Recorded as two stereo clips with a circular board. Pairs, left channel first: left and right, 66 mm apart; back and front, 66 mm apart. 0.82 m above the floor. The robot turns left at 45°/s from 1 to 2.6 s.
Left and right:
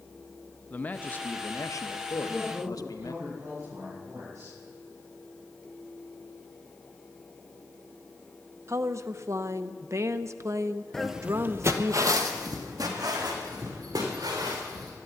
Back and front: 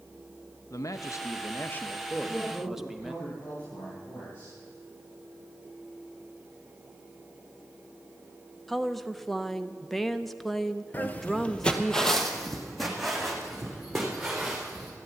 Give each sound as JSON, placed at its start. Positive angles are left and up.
{"t": 0.7, "sound": "a man speaking", "azimuth_deg": 155, "distance_m": 0.9}
{"t": 2.1, "sound": "a man speaking", "azimuth_deg": -110, "distance_m": 6.0}
{"t": 8.7, "sound": "a woman speaking", "azimuth_deg": -95, "distance_m": 0.7}
{"t": 10.9, "sound": "footsteps", "azimuth_deg": 165, "distance_m": 0.9}